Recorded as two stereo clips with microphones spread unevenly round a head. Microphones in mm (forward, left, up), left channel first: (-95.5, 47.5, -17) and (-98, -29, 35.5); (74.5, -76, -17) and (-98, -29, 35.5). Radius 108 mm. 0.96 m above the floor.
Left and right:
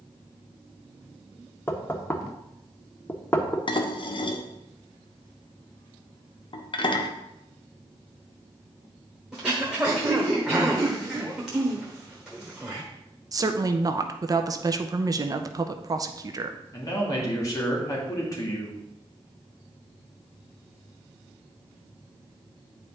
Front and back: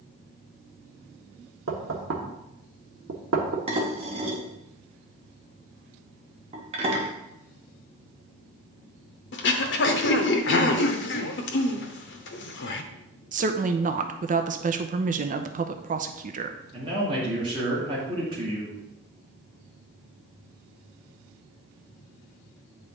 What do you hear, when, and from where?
1.7 s knocking: 155° left, 1.2 m
3.7 s dishes clattering: 100° left, 0.7 m
9.3 s throat clearing: 35° right, 0.8 m
13.3 s a woman speaking: 165° right, 0.7 m
16.7 s a man speaking: 90° left, 2.5 m